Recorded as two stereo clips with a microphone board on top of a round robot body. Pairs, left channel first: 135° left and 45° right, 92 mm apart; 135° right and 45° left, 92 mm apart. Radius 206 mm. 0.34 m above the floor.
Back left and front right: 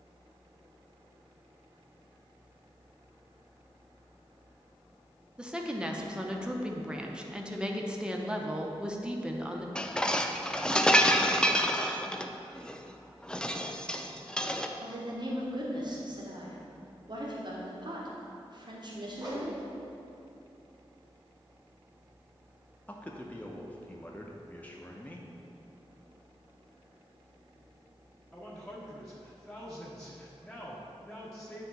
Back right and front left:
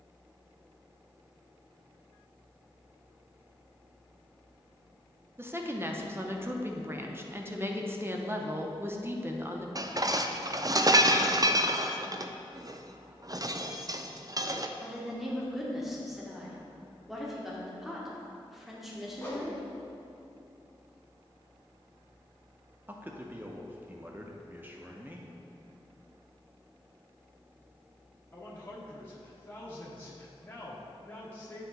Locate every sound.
5.4 s a woman speaking: 25° left, 0.9 m
9.8 s dishes clattering: 60° left, 0.6 m
14.8 s a woman speaking: 40° right, 1.2 m
19.2 s a whoosh: 75° right, 1.9 m
22.9 s a man speaking: 85° left, 0.8 m
28.3 s a man speaking: 150° right, 1.4 m